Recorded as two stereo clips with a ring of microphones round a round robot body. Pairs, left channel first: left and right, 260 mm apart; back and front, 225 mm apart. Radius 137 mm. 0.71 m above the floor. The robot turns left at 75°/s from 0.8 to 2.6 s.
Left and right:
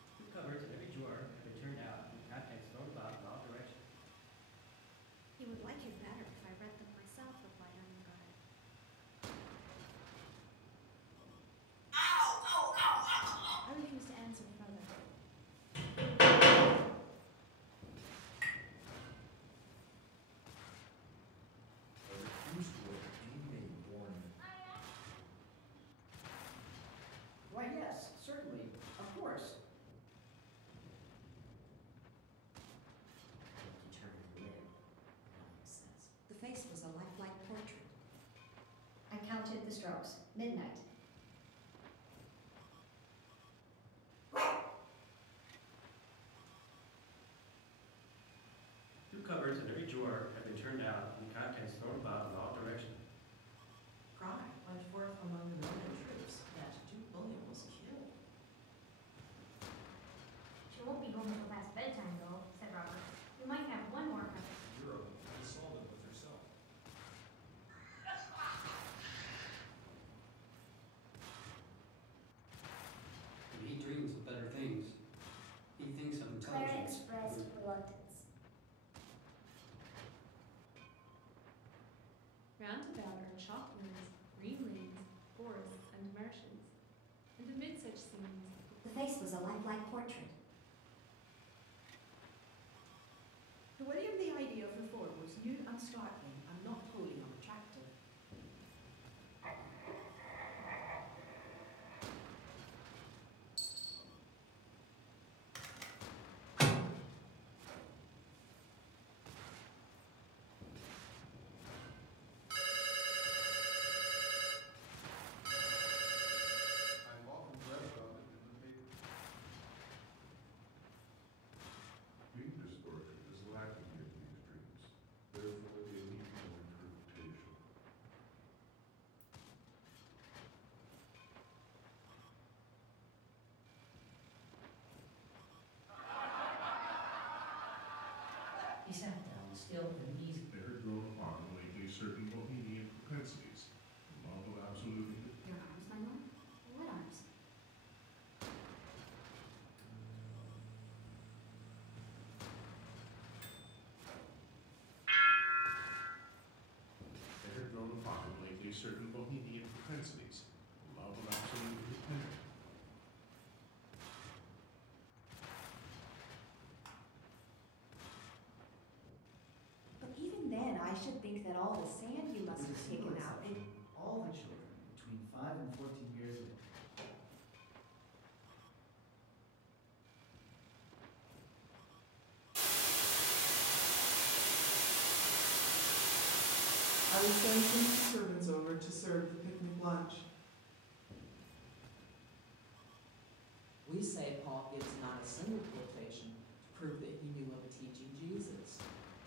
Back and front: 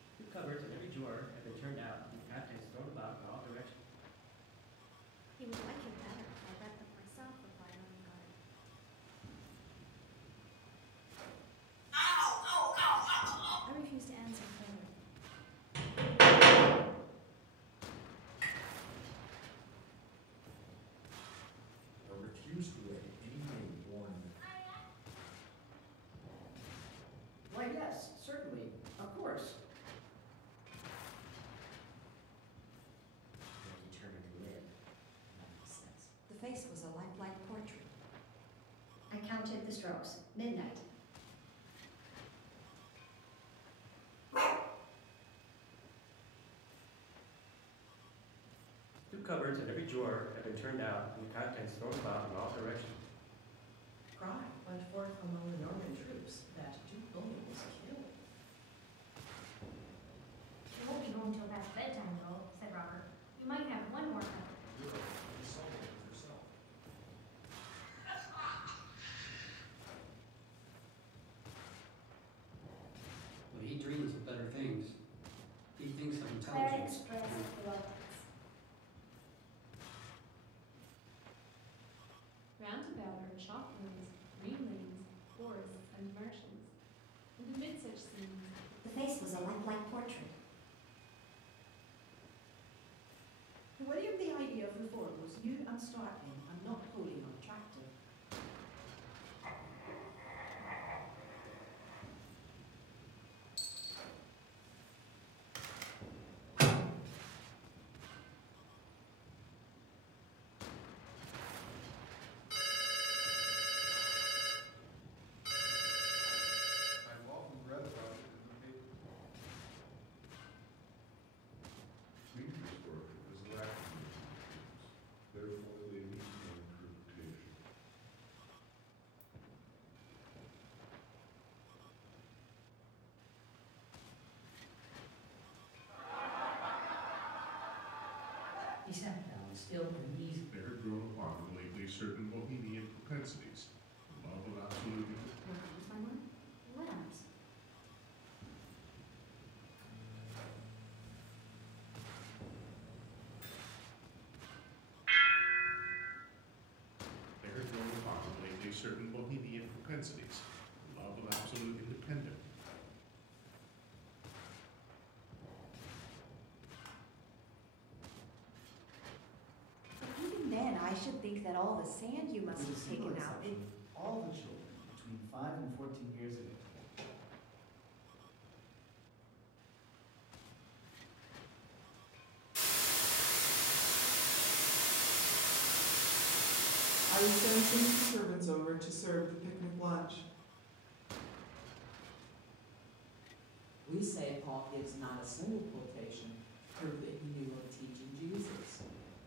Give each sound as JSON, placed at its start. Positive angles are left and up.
{"t": 0.2, "sound": "a man speaking", "azimuth_deg": 125, "distance_m": 0.7}
{"t": 5.4, "sound": "a woman speaking", "azimuth_deg": -95, "distance_m": 0.5}
{"t": 11.9, "sound": "a shout", "azimuth_deg": -145, "distance_m": 1.9}
{"t": 13.7, "sound": "a woman speaking", "azimuth_deg": -5, "distance_m": 0.5}
{"t": 15.8, "sound": "hammering", "azimuth_deg": 40, "distance_m": 0.6}
{"t": 18.4, "sound": "tapping", "azimuth_deg": 180, "distance_m": 1.4}
{"t": 22.1, "sound": "a man speaking", "azimuth_deg": -55, "distance_m": 1.0}
{"t": 24.4, "sound": "a child speaking", "azimuth_deg": -5, "distance_m": 0.5}
{"t": 27.5, "sound": "a man speaking", "azimuth_deg": -40, "distance_m": 1.1}
{"t": 33.6, "sound": "a man speaking", "azimuth_deg": -20, "distance_m": 1.5}
{"t": 36.3, "sound": "a woman speaking", "azimuth_deg": -90, "distance_m": 0.7}
{"t": 39.1, "sound": "a woman speaking", "azimuth_deg": -165, "distance_m": 1.4}
{"t": 44.3, "sound": "a dog barking", "azimuth_deg": 180, "distance_m": 0.9}
{"t": 49.1, "sound": "a man speaking", "azimuth_deg": 105, "distance_m": 1.0}
{"t": 54.2, "sound": "a woman speaking", "azimuth_deg": -130, "distance_m": 1.4}
{"t": 60.7, "sound": "a woman speaking", "azimuth_deg": 170, "distance_m": 1.7}
{"t": 64.6, "sound": "a man speaking", "azimuth_deg": -115, "distance_m": 0.8}
{"t": 67.7, "sound": "a cough", "azimuth_deg": -145, "distance_m": 1.9}
{"t": 73.5, "sound": "a man speaking", "azimuth_deg": -50, "distance_m": 1.2}
{"t": 76.4, "sound": "a woman speaking", "azimuth_deg": -95, "distance_m": 1.1}
{"t": 82.6, "sound": "a woman speaking", "azimuth_deg": -60, "distance_m": 0.6}
{"t": 88.8, "sound": "a woman speaking", "azimuth_deg": -155, "distance_m": 0.8}
{"t": 93.8, "sound": "a woman speaking", "azimuth_deg": -50, "distance_m": 0.8}
{"t": 99.4, "sound": "writing", "azimuth_deg": -105, "distance_m": 1.6}
{"t": 103.6, "sound": "a dropped coin", "azimuth_deg": 155, "distance_m": 0.9}
{"t": 105.5, "sound": "a rattle", "azimuth_deg": 0, "distance_m": 0.6}
{"t": 112.5, "sound": "a ringtone", "azimuth_deg": -120, "distance_m": 1.2}
{"t": 117.0, "sound": "a man speaking", "azimuth_deg": 165, "distance_m": 0.8}
{"t": 122.3, "sound": "a man speaking", "azimuth_deg": -85, "distance_m": 1.3}
{"t": 129.2, "sound": "a ringtone", "azimuth_deg": 170, "distance_m": 0.7}
{"t": 135.9, "sound": "laughter", "azimuth_deg": -80, "distance_m": 0.8}
{"t": 138.8, "sound": "a man speaking", "azimuth_deg": -135, "distance_m": 1.9}
{"t": 140.5, "sound": "a man speaking", "azimuth_deg": 40, "distance_m": 0.9}
{"t": 145.4, "sound": "a woman speaking", "azimuth_deg": -70, "distance_m": 1.1}
{"t": 149.6, "sound": "a microwave", "azimuth_deg": -135, "distance_m": 1.9}
{"t": 155.1, "sound": "a bell", "azimuth_deg": -20, "distance_m": 0.7}
{"t": 157.4, "sound": "a man speaking", "azimuth_deg": 25, "distance_m": 0.7}
{"t": 161.3, "sound": "crumpling", "azimuth_deg": 155, "distance_m": 0.7}
{"t": 166.8, "sound": "crushing", "azimuth_deg": -20, "distance_m": 1.2}
{"t": 170.0, "sound": "a woman speaking", "azimuth_deg": 40, "distance_m": 0.6}
{"t": 172.6, "sound": "a man speaking", "azimuth_deg": 70, "distance_m": 1.3}
{"t": 176.6, "sound": "a drawer", "azimuth_deg": -120, "distance_m": 1.7}
{"t": 182.6, "sound": "a hiss", "azimuth_deg": -155, "distance_m": 1.8}
{"t": 187.1, "sound": "a woman speaking", "azimuth_deg": 140, "distance_m": 0.8}
{"t": 193.9, "sound": "a woman speaking", "azimuth_deg": -120, "distance_m": 1.1}